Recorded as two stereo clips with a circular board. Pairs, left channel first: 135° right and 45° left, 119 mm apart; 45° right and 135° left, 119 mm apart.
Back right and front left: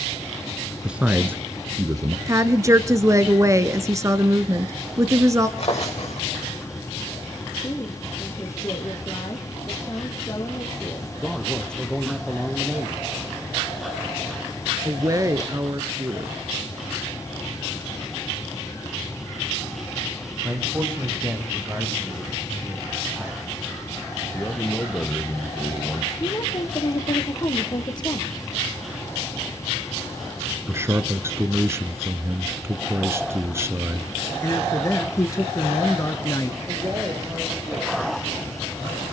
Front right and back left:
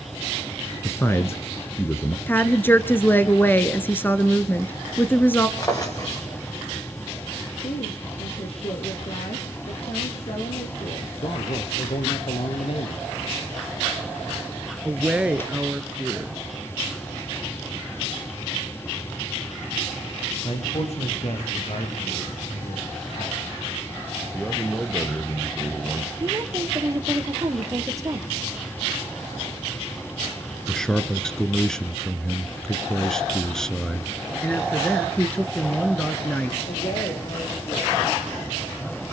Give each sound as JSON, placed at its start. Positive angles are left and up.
{"t": 0.8, "sound": "a man speaking", "azimuth_deg": -25, "distance_m": 1.6}
{"t": 2.3, "sound": "a woman speaking", "azimuth_deg": 10, "distance_m": 1.2}
{"t": 5.6, "sound": "a drawer", "azimuth_deg": -105, "distance_m": 4.5}
{"t": 7.6, "sound": "a woman speaking", "azimuth_deg": -70, "distance_m": 3.5}
{"t": 11.2, "sound": "a man speaking", "azimuth_deg": -55, "distance_m": 2.5}
{"t": 14.8, "sound": "a woman speaking", "azimuth_deg": 65, "distance_m": 1.3}
{"t": 20.4, "sound": "a man speaking", "azimuth_deg": -30, "distance_m": 7.0}
{"t": 24.3, "sound": "a man speaking", "azimuth_deg": -115, "distance_m": 1.7}
{"t": 26.2, "sound": "a woman speaking", "azimuth_deg": -170, "distance_m": 2.5}
{"t": 30.7, "sound": "a man speaking", "azimuth_deg": 30, "distance_m": 1.1}
{"t": 34.4, "sound": "a man speaking", "azimuth_deg": -115, "distance_m": 1.7}
{"t": 36.7, "sound": "a woman speaking", "azimuth_deg": -25, "distance_m": 6.0}